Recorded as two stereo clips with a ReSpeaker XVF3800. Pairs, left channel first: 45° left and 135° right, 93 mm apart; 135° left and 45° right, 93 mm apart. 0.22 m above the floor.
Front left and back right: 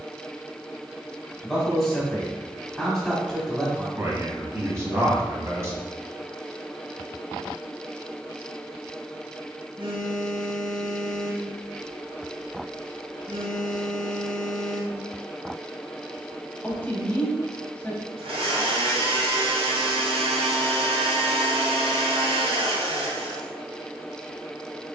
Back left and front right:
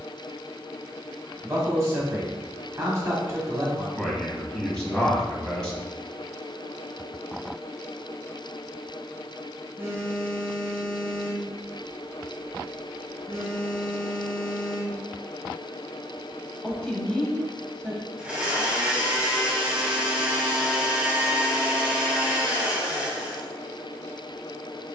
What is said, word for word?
Buffalo separated. Comstock took the left one. Right-hander. He is not fantastic.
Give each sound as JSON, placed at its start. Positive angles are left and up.
{"t": 1.4, "sound": "a man speaking", "azimuth_deg": -40, "distance_m": 1.3}
{"t": 4.0, "sound": "a man speaking", "azimuth_deg": -150, "distance_m": 1.1}
{"t": 9.8, "sound": "a phone buzzing", "azimuth_deg": -105, "distance_m": 1.3}
{"t": 16.6, "sound": "a woman speaking", "azimuth_deg": 80, "distance_m": 0.9}
{"t": 18.2, "sound": "a blender", "azimuth_deg": -125, "distance_m": 1.2}